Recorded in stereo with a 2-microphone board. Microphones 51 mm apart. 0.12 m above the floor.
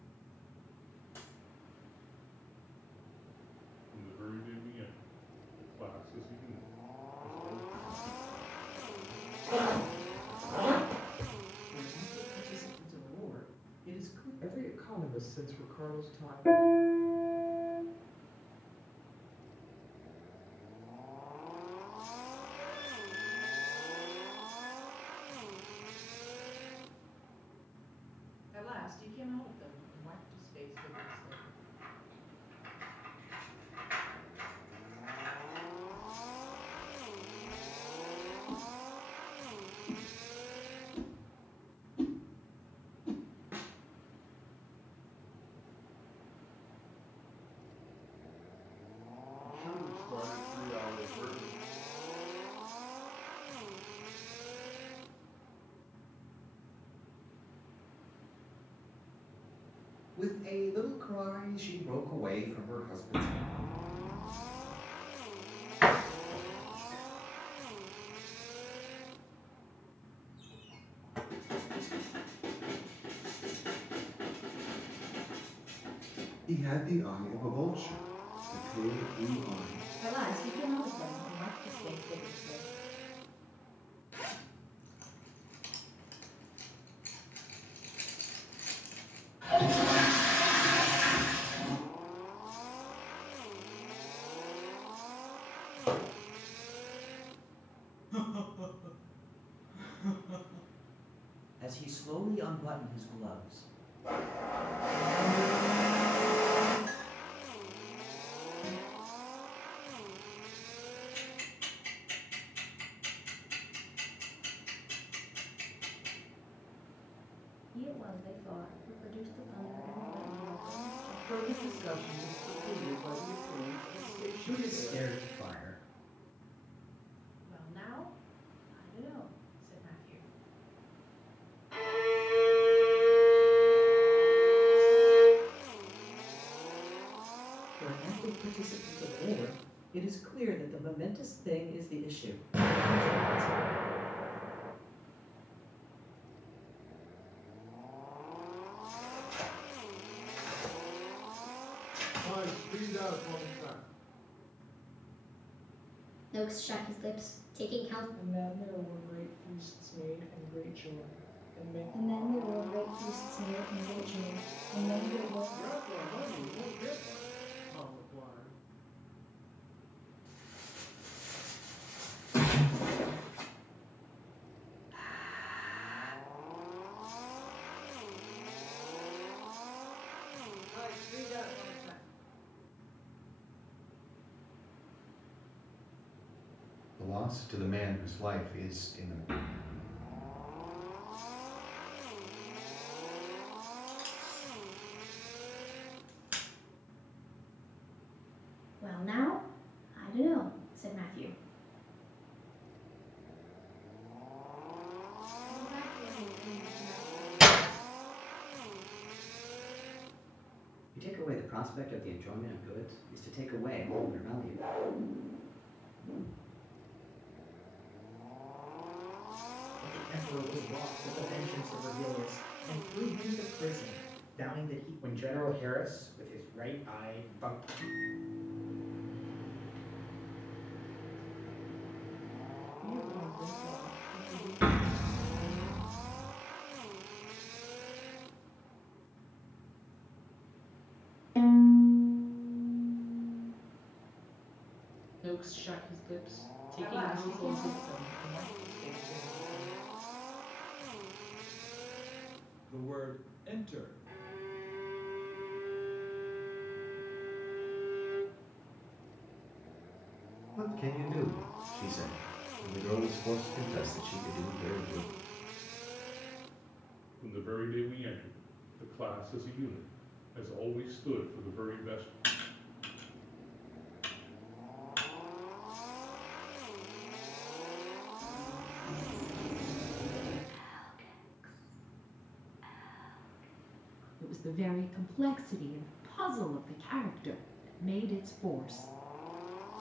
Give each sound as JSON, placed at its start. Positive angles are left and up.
{"t": 1.1, "sound": "a dropped coin", "side_deg": 60, "distance_m": 1.6}
{"t": 3.9, "sound": "a man speaking", "side_deg": -25, "distance_m": 1.9}
{"t": 7.7, "sound": "a zipper", "side_deg": -55, "distance_m": 1.1}
{"t": 11.7, "sound": "a man speaking", "side_deg": -10, "distance_m": 1.4}
{"t": 14.4, "sound": "a woman speaking", "side_deg": 20, "distance_m": 1.2}
{"t": 16.4, "sound": "a piano", "side_deg": 20, "distance_m": 1.0}
{"t": 22.6, "sound": "a flute", "side_deg": 20, "distance_m": 1.2}
{"t": 28.5, "sound": "a woman speaking", "side_deg": 0, "distance_m": 1.2}
{"t": 30.8, "sound": "keys jangling", "side_deg": -35, "distance_m": 1.2}
{"t": 35.9, "sound": "footsteps", "side_deg": 60, "distance_m": 0.6}
{"t": 38.5, "sound": "a whoosh", "side_deg": 20, "distance_m": 0.7}
{"t": 43.5, "sound": "a snare drum", "side_deg": -45, "distance_m": 0.6}
{"t": 49.4, "sound": "a man speaking", "side_deg": -15, "distance_m": 1.4}
{"t": 60.2, "sound": "a man speaking", "side_deg": -10, "distance_m": 2.0}
{"t": 63.1, "sound": "an explosion", "side_deg": 0, "distance_m": 0.5}
{"t": 65.8, "sound": "a door slam", "side_deg": -10, "distance_m": 1.0}
{"t": 71.3, "sound": "dishes clattering", "side_deg": 45, "distance_m": 1.3}
{"t": 76.5, "sound": "a man speaking", "side_deg": 0, "distance_m": 1.8}
{"t": 80.0, "sound": "a woman speaking", "side_deg": -25, "distance_m": 1.3}
{"t": 84.1, "sound": "a zipper", "side_deg": 40, "distance_m": 0.6}
{"t": 89.4, "sound": "a toilet flushing", "side_deg": 15, "distance_m": 2.0}
{"t": 95.9, "sound": "hammering", "side_deg": 20, "distance_m": 0.6}
{"t": 98.1, "sound": "laughter", "side_deg": 25, "distance_m": 1.5}
{"t": 101.6, "sound": "a man speaking", "side_deg": -15, "distance_m": 1.3}
{"t": 104.0, "sound": "a blender", "side_deg": 60, "distance_m": 1.7}
{"t": 106.9, "sound": "a clink", "side_deg": -45, "distance_m": 1.1}
{"t": 108.6, "sound": "a guitar", "side_deg": 55, "distance_m": 1.1}
{"t": 111.1, "sound": "ticking", "side_deg": 45, "distance_m": 1.8}
{"t": 117.7, "sound": "a woman speaking", "side_deg": -10, "distance_m": 1.1}
{"t": 121.3, "sound": "a woman speaking", "side_deg": 40, "distance_m": 1.4}
{"t": 124.4, "sound": "a man speaking", "side_deg": 25, "distance_m": 1.7}
{"t": 127.5, "sound": "a woman speaking", "side_deg": 25, "distance_m": 1.4}
{"t": 131.7, "sound": "a violin", "side_deg": 10, "distance_m": 0.8}
{"t": 137.8, "sound": "a man speaking", "side_deg": -15, "distance_m": 1.1}
{"t": 142.5, "sound": "an explosion", "side_deg": -30, "distance_m": 0.9}
{"t": 148.9, "sound": "tearing paper", "side_deg": -10, "distance_m": 1.9}
{"t": 152.2, "sound": "a man speaking", "side_deg": 35, "distance_m": 1.2}
{"t": 156.3, "sound": "a woman speaking", "side_deg": 10, "distance_m": 1.4}
{"t": 158.2, "sound": "a woman speaking", "side_deg": 40, "distance_m": 1.9}
{"t": 161.9, "sound": "a woman speaking", "side_deg": 10, "distance_m": 1.5}
{"t": 165.5, "sound": "a man speaking", "side_deg": -30, "distance_m": 1.5}
{"t": 170.2, "sound": "tearing paper", "side_deg": 30, "distance_m": 1.8}
{"t": 172.3, "sound": "a splash", "side_deg": 80, "distance_m": 0.9}
{"t": 174.9, "sound": "breathing", "side_deg": 25, "distance_m": 0.7}
{"t": 180.7, "sound": "a man speaking", "side_deg": 55, "distance_m": 1.7}
{"t": 187.0, "sound": "a man speaking", "side_deg": 20, "distance_m": 1.2}
{"t": 189.3, "sound": "an explosion", "side_deg": -20, "distance_m": 0.9}
{"t": 193.9, "sound": "tape being pulled", "side_deg": -30, "distance_m": 1.0}
{"t": 198.8, "sound": "a woman speaking", "side_deg": 35, "distance_m": 1.4}
{"t": 205.4, "sound": "a woman speaking", "side_deg": -30, "distance_m": 1.6}
{"t": 207.4, "sound": "breaking glass", "side_deg": -10, "distance_m": 0.6}
{"t": 210.9, "sound": "a man speaking", "side_deg": 40, "distance_m": 1.6}
{"t": 213.8, "sound": "a whoosh", "side_deg": -50, "distance_m": 1.1}
{"t": 219.8, "sound": "a man speaking", "side_deg": 25, "distance_m": 1.4}
{"t": 225.0, "sound": "a man speaking", "side_deg": -5, "distance_m": 1.6}
{"t": 227.6, "sound": "a microwave", "side_deg": 25, "distance_m": 1.0}
{"t": 232.8, "sound": "a woman speaking", "side_deg": 35, "distance_m": 1.5}
{"t": 234.6, "sound": "an explosion", "side_deg": -45, "distance_m": 0.8}
{"t": 241.3, "sound": "a violin", "side_deg": 60, "distance_m": 0.6}
{"t": 245.2, "sound": "a woman speaking", "side_deg": 20, "distance_m": 1.2}
{"t": 246.8, "sound": "a woman speaking", "side_deg": 20, "distance_m": 1.5}
{"t": 252.7, "sound": "a man speaking", "side_deg": 10, "distance_m": 1.4}
{"t": 254.1, "sound": "a violin", "side_deg": -70, "distance_m": 0.5}
{"t": 260.6, "sound": "a man speaking", "side_deg": 30, "distance_m": 1.2}
{"t": 267.2, "sound": "a man speaking", "side_deg": -35, "distance_m": 1.3}
{"t": 272.2, "sound": "typing on a keyboard", "side_deg": 40, "distance_m": 0.6}
{"t": 278.2, "sound": "a sliding door", "side_deg": 15, "distance_m": 0.9}
{"t": 280.5, "sound": "whispering", "side_deg": 15, "distance_m": 1.0}
{"t": 284.2, "sound": "a woman speaking", "side_deg": 15, "distance_m": 1.5}